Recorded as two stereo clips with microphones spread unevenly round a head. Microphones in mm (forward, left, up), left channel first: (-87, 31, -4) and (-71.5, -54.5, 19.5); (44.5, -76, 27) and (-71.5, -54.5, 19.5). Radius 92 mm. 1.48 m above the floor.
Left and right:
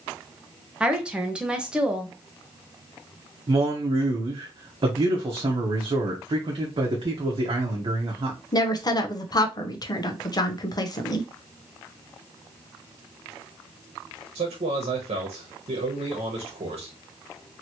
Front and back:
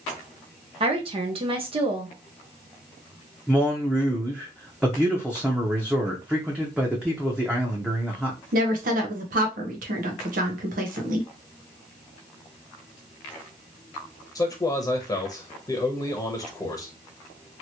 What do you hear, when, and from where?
0.8 s a woman speaking: 150° right, 0.9 m
3.5 s a man speaking: 110° right, 0.9 m
8.5 s a woman speaking: 145° left, 0.9 m
14.3 s a man speaking: 75° right, 1.0 m